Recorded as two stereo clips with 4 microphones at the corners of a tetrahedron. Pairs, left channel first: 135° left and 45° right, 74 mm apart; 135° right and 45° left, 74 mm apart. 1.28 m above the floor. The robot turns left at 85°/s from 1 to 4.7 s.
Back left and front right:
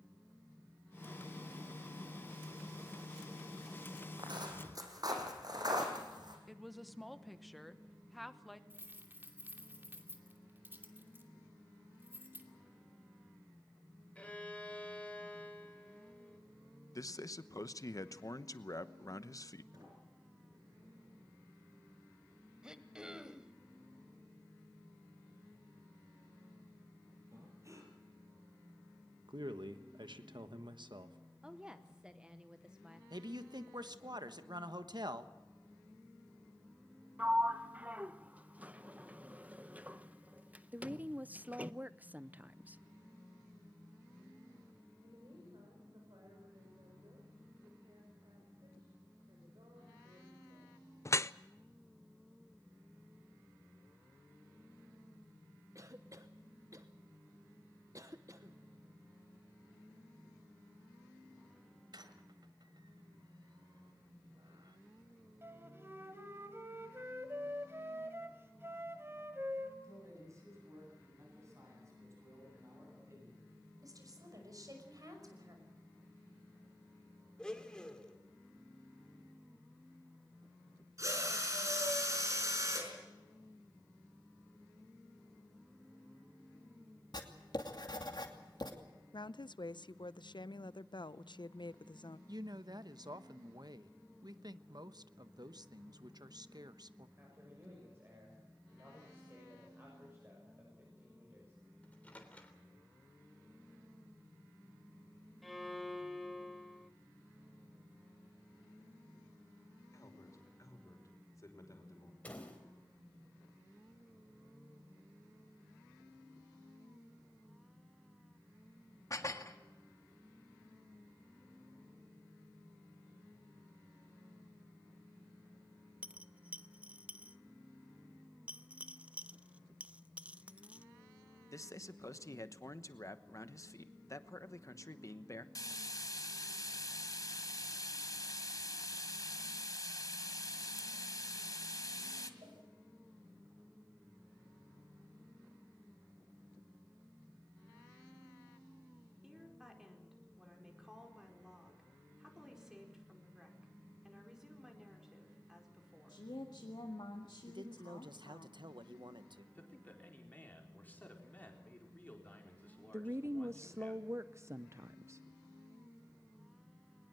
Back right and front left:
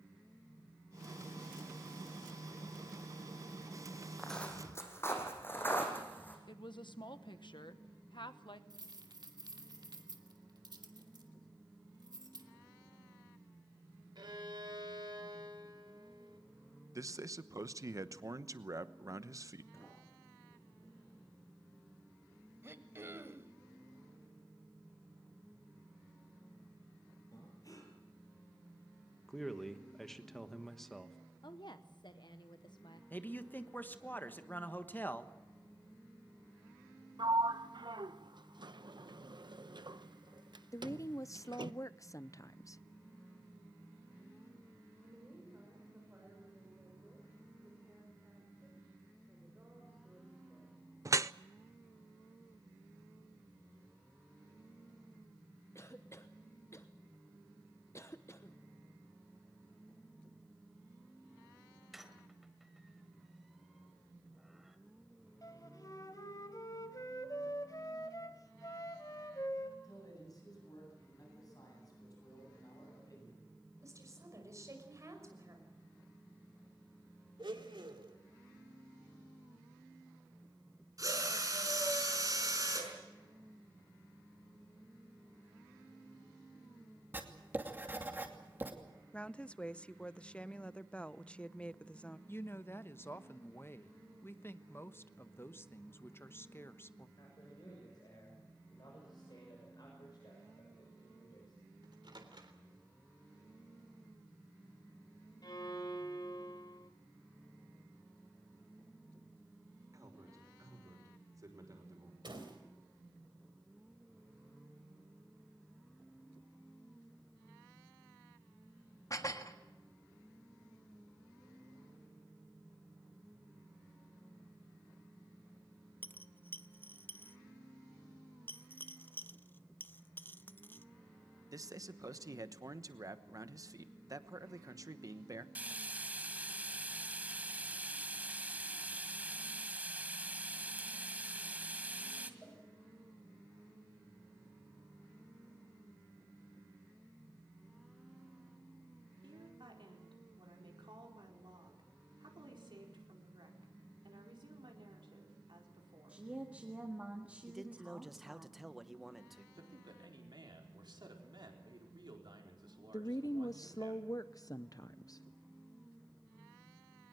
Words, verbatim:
It was a small picture, half like... This they supposed he had torn to wrap round his feet. Clearly, I should tell him myself. Oh yes, said Annie with a smile. Maybe you think we're squatters that run a hotel. The reading was slow work sometimes. Shaking hands with her. Round his waist he wore the chamois leather belt which he had made with his own. You know, that is often the way. We think most of those things which are scarce or... After a union's error, nothing is stated as an outward judgment of fifteen years. Albert, Albert, said Madame de Montfort. This they supposed he had torn to wrap round his feet, that part of the country being bare. Here I end what I may call my log, happily saved from the wreck, and I resume my narrative as before. He didn't know just how to tell what he wanted to. To think that any man or set of men made real diamonds this large. The reading was slow work sometimes.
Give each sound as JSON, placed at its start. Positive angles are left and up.
{"t": 4.2, "sound": "footsteps", "azimuth_deg": -45, "distance_m": 3.0}
{"t": 6.5, "sound": "a woman speaking", "azimuth_deg": -135, "distance_m": 1.0}
{"t": 8.7, "sound": "keys jangling", "azimuth_deg": 20, "distance_m": 2.5}
{"t": 14.2, "sound": "a violin", "azimuth_deg": 60, "distance_m": 3.0}
{"t": 16.9, "sound": "a man speaking", "azimuth_deg": 90, "distance_m": 0.9}
{"t": 19.7, "sound": "a sliding door", "azimuth_deg": -80, "distance_m": 7.5}
{"t": 22.6, "sound": "throat clearing", "azimuth_deg": 30, "distance_m": 1.2}
{"t": 27.3, "sound": "breathing", "azimuth_deg": -95, "distance_m": 4.5}
{"t": 29.3, "sound": "a man speaking", "azimuth_deg": -50, "distance_m": 1.3}
{"t": 31.4, "sound": "a woman speaking", "azimuth_deg": -120, "distance_m": 0.8}
{"t": 33.1, "sound": "a man speaking", "azimuth_deg": -70, "distance_m": 1.4}
{"t": 37.2, "sound": "a sliding door", "azimuth_deg": 25, "distance_m": 0.7}
{"t": 40.7, "sound": "a woman speaking", "azimuth_deg": -105, "distance_m": 0.5}
{"t": 45.0, "sound": "a woman speaking", "azimuth_deg": -25, "distance_m": 6.0}
{"t": 51.0, "sound": "dripping", "azimuth_deg": 90, "distance_m": 0.5}
{"t": 55.8, "sound": "a cough", "azimuth_deg": -85, "distance_m": 1.0}
{"t": 61.9, "sound": "a squeak", "azimuth_deg": -45, "distance_m": 1.9}
{"t": 65.4, "sound": "a flute", "azimuth_deg": -100, "distance_m": 2.0}
{"t": 69.8, "sound": "a man speaking", "azimuth_deg": -95, "distance_m": 9.0}
{"t": 73.8, "sound": "a woman speaking", "azimuth_deg": -5, "distance_m": 5.5}
{"t": 77.4, "sound": "a blender", "azimuth_deg": 55, "distance_m": 2.5}
{"t": 81.0, "sound": "a drill", "azimuth_deg": 5, "distance_m": 5.5}
{"t": 87.1, "sound": "writing", "azimuth_deg": 110, "distance_m": 2.5}
{"t": 89.1, "sound": "a woman speaking", "azimuth_deg": 150, "distance_m": 0.6}
{"t": 92.3, "sound": "a woman speaking", "azimuth_deg": -75, "distance_m": 0.9}
{"t": 97.2, "sound": "a man speaking", "azimuth_deg": -105, "distance_m": 7.0}
{"t": 101.8, "sound": "a microwave", "azimuth_deg": 65, "distance_m": 3.5}
{"t": 105.4, "sound": "a violin", "azimuth_deg": -135, "distance_m": 1.7}
{"t": 109.9, "sound": "a man speaking", "azimuth_deg": 90, "distance_m": 5.5}
{"t": 112.2, "sound": "a door slam", "azimuth_deg": 65, "distance_m": 4.0}
{"t": 119.1, "sound": "dishes clattering", "azimuth_deg": 180, "distance_m": 1.6}
{"t": 126.0, "sound": "a dropped coin", "azimuth_deg": -105, "distance_m": 0.6}
{"t": 131.5, "sound": "a man speaking", "azimuth_deg": 90, "distance_m": 1.2}
{"t": 135.6, "sound": "frying", "azimuth_deg": 110, "distance_m": 1.8}
{"t": 142.4, "sound": "a whoosh", "azimuth_deg": -60, "distance_m": 5.5}
{"t": 149.2, "sound": "a woman speaking", "azimuth_deg": 40, "distance_m": 4.5}
{"t": 156.1, "sound": "a woman speaking", "azimuth_deg": 115, "distance_m": 1.9}
{"t": 157.5, "sound": "a man speaking", "azimuth_deg": -40, "distance_m": 1.1}
{"t": 159.6, "sound": "a man speaking", "azimuth_deg": 65, "distance_m": 4.5}
{"t": 162.9, "sound": "a woman speaking", "azimuth_deg": -95, "distance_m": 0.5}